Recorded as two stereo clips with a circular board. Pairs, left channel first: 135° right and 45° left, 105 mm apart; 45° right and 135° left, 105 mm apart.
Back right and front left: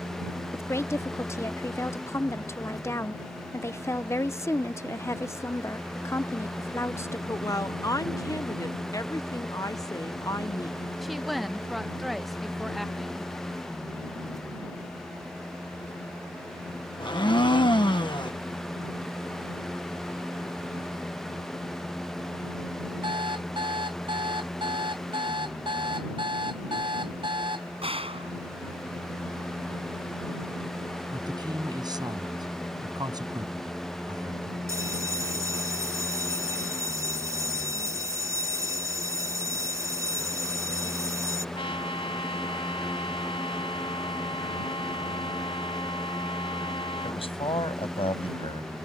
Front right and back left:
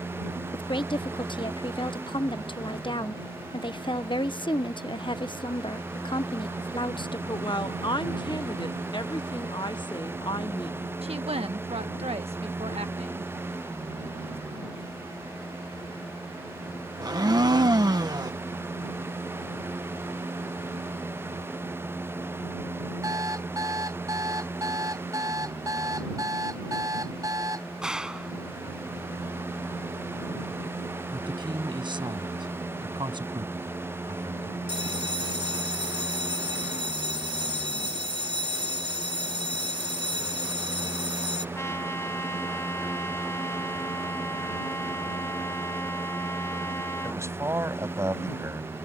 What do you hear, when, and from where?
0.5 s a woman speaking: 75° right
7.3 s a woman speaking: 80° right
11.0 s a woman speaking: 135° left
17.0 s a blender: 175° right
23.0 s an alarm clock: 80° left
27.8 s a gunshot: 50° left
31.1 s a woman speaking: 95° left
34.7 s a bell: 105° left
41.5 s a trumpet: 105° right
47.0 s a man speaking: 160° right